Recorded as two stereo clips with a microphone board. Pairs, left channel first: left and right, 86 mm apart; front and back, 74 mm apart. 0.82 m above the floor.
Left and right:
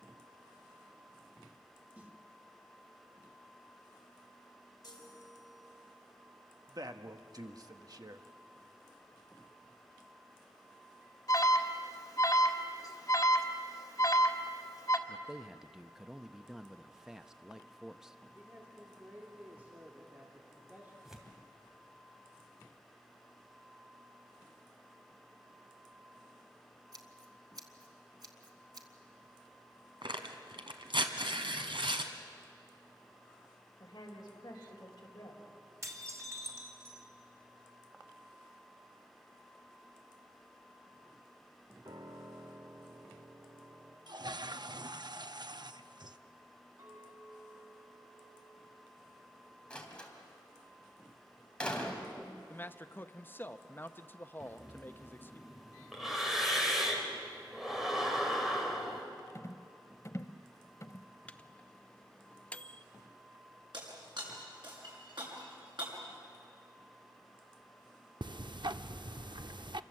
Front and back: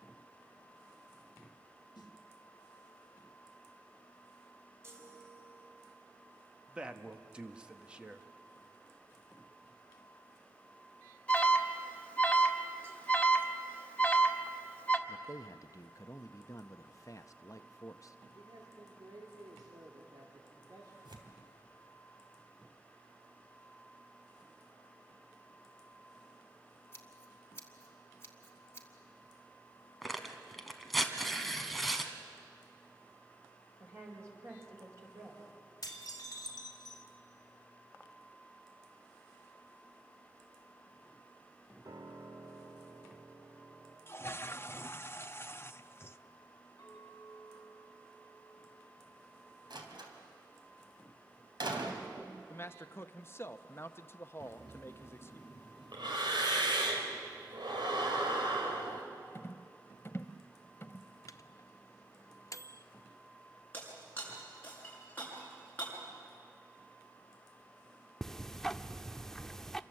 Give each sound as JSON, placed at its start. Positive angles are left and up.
{"t": 1.9, "sound": "a snare drum", "azimuth_deg": -20, "distance_m": 1.5}
{"t": 4.8, "sound": "a chime", "azimuth_deg": 125, "distance_m": 3.0}
{"t": 6.7, "sound": "a man speaking", "azimuth_deg": -110, "distance_m": 1.3}
{"t": 11.3, "sound": "an alarm", "azimuth_deg": 65, "distance_m": 1.6}
{"t": 15.1, "sound": "a man speaking", "azimuth_deg": -10, "distance_m": 0.8}
{"t": 18.4, "sound": "a man speaking", "azimuth_deg": -160, "distance_m": 2.5}
{"t": 21.1, "sound": "tearing paper", "azimuth_deg": -175, "distance_m": 2.5}
{"t": 26.9, "sound": "scissors", "azimuth_deg": -55, "distance_m": 1.8}
{"t": 30.0, "sound": "tearing paper", "azimuth_deg": -90, "distance_m": 1.8}
{"t": 33.8, "sound": "a woman speaking", "azimuth_deg": 130, "distance_m": 4.0}
{"t": 35.8, "sound": "dishes clattering", "azimuth_deg": -35, "distance_m": 2.0}
{"t": 41.9, "sound": "a piano", "azimuth_deg": -135, "distance_m": 1.8}
{"t": 44.1, "sound": "a toilet flushing", "azimuth_deg": -60, "distance_m": 0.6}
{"t": 46.8, "sound": "a clink", "azimuth_deg": -45, "distance_m": 6.0}
{"t": 49.7, "sound": "a door slam", "azimuth_deg": 165, "distance_m": 3.5}
{"t": 52.5, "sound": "a man speaking", "azimuth_deg": 35, "distance_m": 0.8}
{"t": 54.4, "sound": "breathing", "azimuth_deg": -175, "distance_m": 4.0}
{"t": 59.4, "sound": "a rattle", "azimuth_deg": 45, "distance_m": 0.8}
{"t": 61.3, "sound": "a microwave", "azimuth_deg": 20, "distance_m": 0.6}
{"t": 63.7, "sound": "breaking glass", "azimuth_deg": -65, "distance_m": 6.0}
{"t": 68.2, "sound": "ticking", "azimuth_deg": -85, "distance_m": 0.6}